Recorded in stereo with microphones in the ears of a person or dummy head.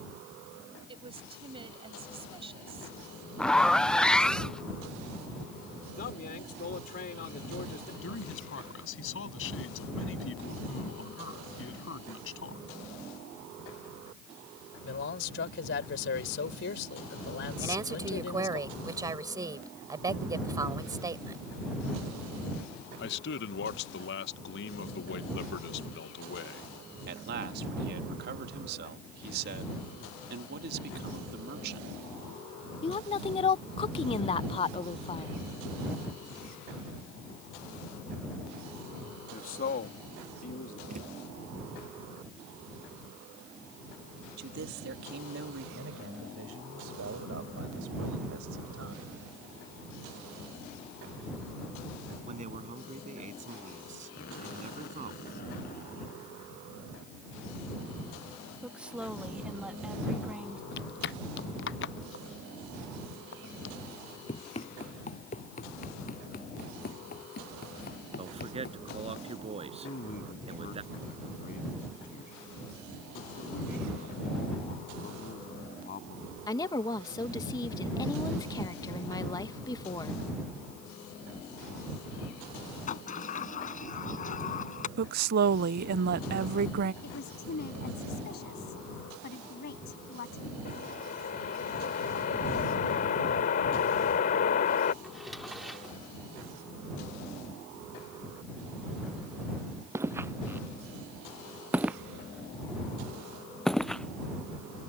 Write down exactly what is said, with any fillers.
It was timid and suspicious. Dumb Yank stole a train on the Georgia State. During his progress, he saw the shades of many people whom, on Earth, he had heard much talk. Milan struck his adversary so fiercely that the lance In answer to your query, which I received, I beg to give the following statement. I stood and watched the last gleam of the white leopardess melt away. At last, when he had recovered himself, he said, "And what has become of the merchant?" You have nothing at all cooking in that pot over the fire. If so, use it. To this there came no reason. And again, the vision was swallowed up by the swirling mists of time. When they were hungry, they ate some leaves. They were never drunk. Cook slowly and let every grain. Don't forget to call off your boys. Mm-hmm. And with that. I never was so deceived in anyone's character in my life before. Cook slowly and let every grain. It was timid and suspicious, but a great glutton.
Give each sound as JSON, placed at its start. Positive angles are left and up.
{"t": 0.9, "sound": "a woman speaking", "side_deg": -30}
{"t": 3.4, "sound": "a zipper", "side_deg": 5}
{"t": 6.0, "sound": "a man speaking", "side_deg": 55}
{"t": 8.0, "sound": "a man speaking", "side_deg": 80}
{"t": 14.8, "sound": "a man speaking", "side_deg": 70}
{"t": 17.6, "sound": "a woman speaking", "side_deg": -20}
{"t": 23.0, "sound": "a man speaking", "side_deg": 70}
{"t": 27.1, "sound": "a man speaking", "side_deg": -55}
{"t": 32.8, "sound": "a woman speaking", "side_deg": 35}
{"t": 39.3, "sound": "a man speaking", "side_deg": 50}
{"t": 40.9, "sound": "a thud", "side_deg": -45}
{"t": 44.4, "sound": "a woman speaking", "side_deg": -65}
{"t": 45.8, "sound": "a man speaking", "side_deg": -80}
{"t": 52.3, "sound": "a man speaking", "side_deg": -40}
{"t": 54.2, "sound": "an explosion", "side_deg": 55}
{"t": 58.6, "sound": "a woman speaking", "side_deg": -5}
{"t": 60.7, "sound": "footsteps", "side_deg": 65}
{"t": 64.3, "sound": "running footsteps", "side_deg": 35}
{"t": 68.2, "sound": "a man speaking", "side_deg": -35}
{"t": 69.8, "sound": "a man speaking", "side_deg": 50}
{"t": 76.5, "sound": "a woman speaking", "side_deg": 20}
{"t": 82.9, "sound": "a sliding door", "side_deg": 45}
{"t": 85.0, "sound": "a woman speaking", "side_deg": -55}
{"t": 87.0, "sound": "a woman speaking", "side_deg": 60}
{"t": 90.7, "sound": "a whoosh", "side_deg": 55}
{"t": 95.0, "sound": "a drawer", "side_deg": 0}
{"t": 100.0, "sound": "footsteps", "side_deg": -15}